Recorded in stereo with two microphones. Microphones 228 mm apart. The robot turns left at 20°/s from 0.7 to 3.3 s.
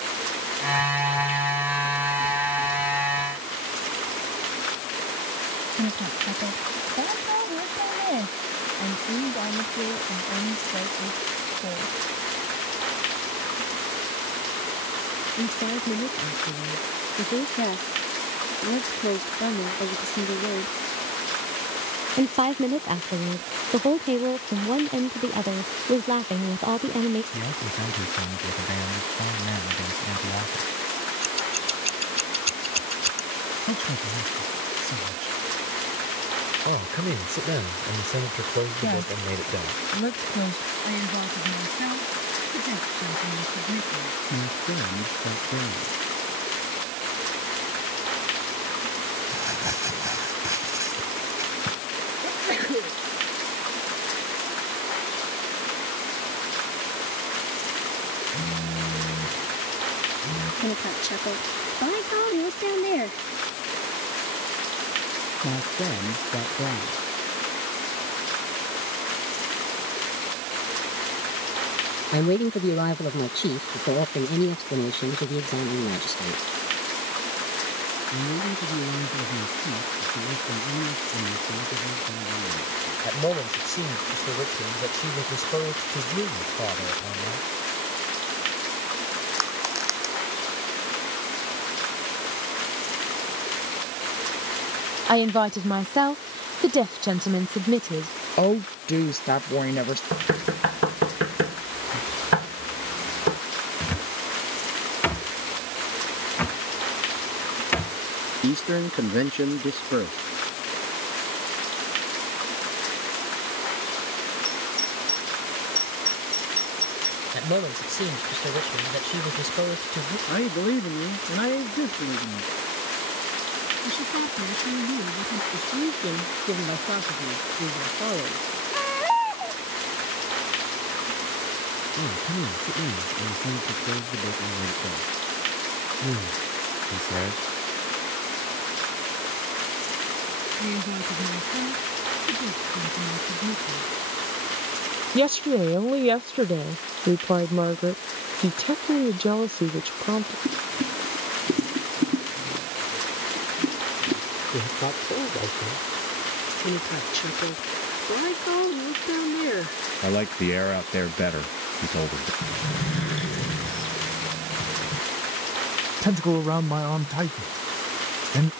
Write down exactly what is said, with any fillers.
Also, ein ungarnische und unsäglich hoch. In five minutes actually. The forecast. Let's close Burma over the single road. In five minutes afterwards, the whole table from one end to the other was laughing with all the animation. He also sent his sons with a band of strong men against Antiochus. Folks were laughing so much. Oh, come in, sit down. And the senator closed the yes. book and laid it down. Let's close. I invited myself. The deaf gentleman submitted. My friend sat down. Kennicott chuckled. By golly, look down there. My friend sat down. I'm waiting for the arrival of my chief before offering any explanation to the examining magistrate. I'm waiting for the arrival of my chief before offering any explanation to the examining magistrate. At moments it seemed to Sir Richmond that she was disposed to woo Father Apollinaire. I invited myself. The deaf gentleman submitted. Oh, do stop worrying over... Eastern Convention dispersed. At moments it seemed to Sir Richmond that she was disposed to... I believe in you, and I did believe in you. As she sat there, she reviewed what had... The solution given by Socrates is as follows. Oh, come in, sit down. And the senator closed the book and laid it down. Hmm, he said. I invited myself. The deaf gentleman submitted. Yesterday, only yesterday, replied Margaret, detecting the jealousy which prompted... He had caught cold, I think. Kennicott chuckled. By golly, look down there. I like the air out there better, he told her. Tentacle around my arm tightened. Then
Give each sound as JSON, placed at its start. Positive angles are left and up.
{"t": 5.8, "sound": "a woman speaking", "side_deg": -40}
{"t": 8.8, "sound": "a woman speaking", "side_deg": 30}
{"t": 15.4, "sound": "a woman speaking", "side_deg": 35}
{"t": 17.6, "sound": "a woman speaking", "side_deg": 45}
{"t": 22.2, "sound": "a woman speaking", "side_deg": -30}
{"t": 27.3, "sound": "a man speaking", "side_deg": 40}
{"t": 31.2, "sound": "scissors", "side_deg": -25}
{"t": 33.7, "sound": "a man speaking", "side_deg": 80}
{"t": 36.6, "sound": "a man speaking", "side_deg": -50}
{"t": 38.8, "sound": "a woman speaking", "side_deg": 55}
{"t": 40.8, "sound": "a woman speaking", "side_deg": -50}
{"t": 44.3, "sound": "a man speaking", "side_deg": 80}
{"t": 49.3, "sound": "crumpling", "side_deg": -15}
{"t": 52.2, "sound": "a sneeze", "side_deg": -50}
{"t": 58.3, "sound": "a phone buzzing", "side_deg": 60}
{"t": 60.6, "sound": "a woman speaking", "side_deg": 50}
{"t": 65.4, "sound": "a man speaking", "side_deg": 20}
{"t": 72.1, "sound": "a woman speaking", "side_deg": 50}
{"t": 78.1, "sound": "a woman speaking", "side_deg": 70}
{"t": 83.0, "sound": "a man speaking", "side_deg": 15}
{"t": 89.4, "sound": "crushing", "side_deg": -15}
{"t": 95.1, "sound": "a woman speaking", "side_deg": -20}
{"t": 98.4, "sound": "a woman speaking", "side_deg": 45}
{"t": 100.1, "sound": "knocking", "side_deg": -85}
{"t": 103.8, "sound": "a cupboard door", "side_deg": 10}
{"t": 108.4, "sound": "a man speaking", "side_deg": -70}
{"t": 114.4, "sound": "a doorbell", "side_deg": -30}
{"t": 117.3, "sound": "a man speaking", "side_deg": -70}
{"t": 120.3, "sound": "a man speaking", "side_deg": 70}
{"t": 123.8, "sound": "a woman speaking", "side_deg": -70}
{"t": 125.5, "sound": "a man speaking", "side_deg": -25}
{"t": 128.7, "sound": "a baby crying", "side_deg": 0}
{"t": 132.0, "sound": "a man speaking", "side_deg": 40}
{"t": 136.0, "sound": "a man speaking", "side_deg": -10}
{"t": 140.6, "sound": "a woman speaking", "side_deg": -45}
{"t": 145.2, "sound": "a woman speaking", "side_deg": -25}
{"t": 150.4, "sound": "boiling", "side_deg": -65}
{"t": 154.5, "sound": "a man speaking", "side_deg": 35}
{"t": 156.6, "sound": "a woman speaking", "side_deg": 75}
{"t": 160.0, "sound": "a man speaking", "side_deg": 50}
{"t": 162.4, "sound": "a sliding door", "side_deg": 65}
{"t": 166.0, "sound": "a man speaking", "side_deg": -15}